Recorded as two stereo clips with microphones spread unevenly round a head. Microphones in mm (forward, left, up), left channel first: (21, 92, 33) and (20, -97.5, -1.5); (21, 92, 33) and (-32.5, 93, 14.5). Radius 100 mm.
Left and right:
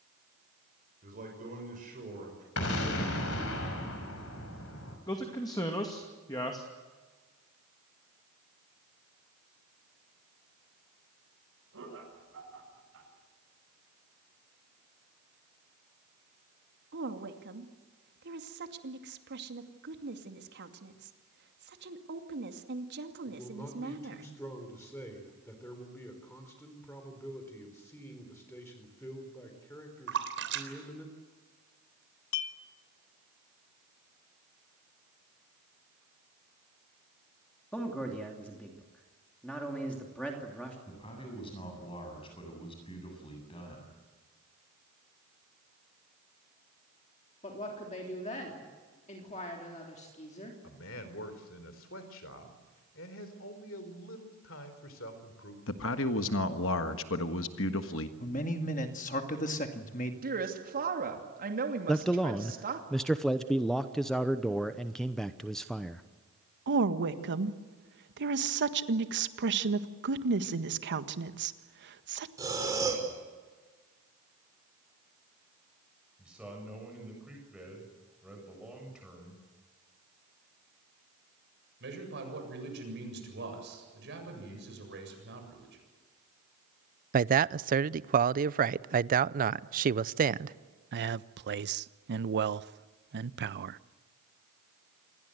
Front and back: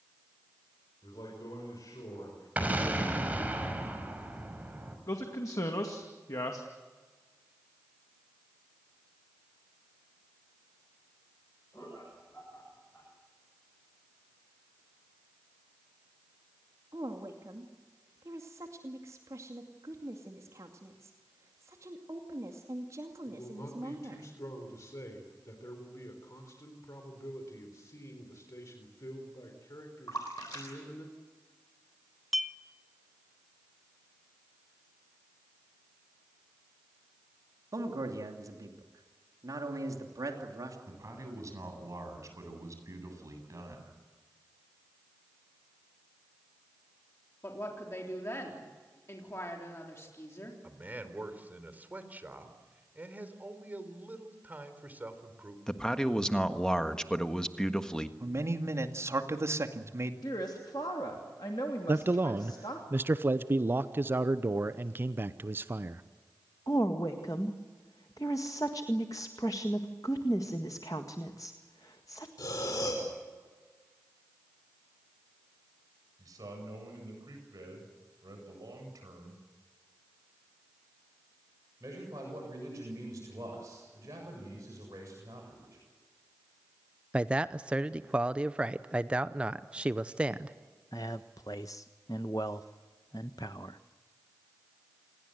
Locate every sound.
1.0 s a man speaking: 40° right, 6.5 m
2.6 s an explosion: 110° left, 5.5 m
5.1 s a man speaking: 15° left, 2.5 m
11.7 s laughter: 75° right, 9 m
16.9 s a woman speaking: 130° right, 2.5 m
23.3 s a man speaking: 15° left, 4 m
30.1 s a splash: 65° right, 3.5 m
32.3 s a clink: 85° left, 1.5 m
37.7 s a man speaking: 175° left, 2.5 m
40.9 s a man speaking: 155° left, 8 m
47.4 s a woman speaking: 35° left, 3.5 m
50.6 s a man speaking: 115° left, 4 m
55.7 s a man speaking: 75° left, 1.6 m
58.2 s a man speaking: 145° left, 2 m
60.2 s a woman speaking: 50° right, 3 m
61.9 s a man speaking: 175° right, 0.8 m
66.7 s a woman speaking: 65° right, 1.7 m
72.4 s breathing: 15° right, 5 m
76.2 s a man speaking: straight behind, 8 m
81.8 s a man speaking: 130° right, 7.5 m
87.1 s a man speaking: 120° right, 0.5 m
90.9 s a man speaking: 55° right, 0.7 m